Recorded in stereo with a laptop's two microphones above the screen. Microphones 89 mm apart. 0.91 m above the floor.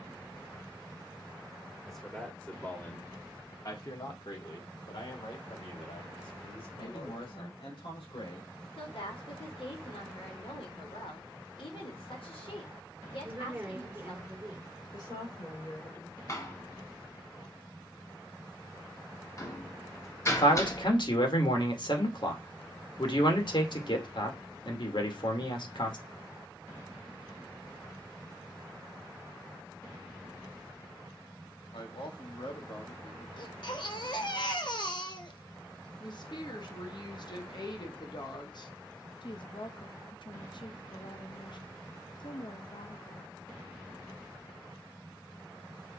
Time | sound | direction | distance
1.9 | a man speaking | centre (ahead or behind) | 1.8 m
6.8 | a man speaking | 80° left | 4 m
8.8 | a woman speaking | 80° left | 3 m
13.2 | a woman speaking | 25° right (ahead or behind) | 2.5 m
14.9 | a woman speaking | 50° left (ahead or behind) | 3.5 m
16.3 | a door slam | 35° left (ahead or behind) | 1.7 m
20.3 | a man speaking | 60° left (ahead or behind) | 2.5 m
31.7 | a man speaking | 65° left (ahead or behind) | 2 m
33.4 | a baby crying | 60° left (ahead or behind) | 1.3 m
36.0 | a woman speaking | 55° left (ahead or behind) | 1.5 m
39.2 | a woman speaking | 60° left (ahead or behind) | 1.0 m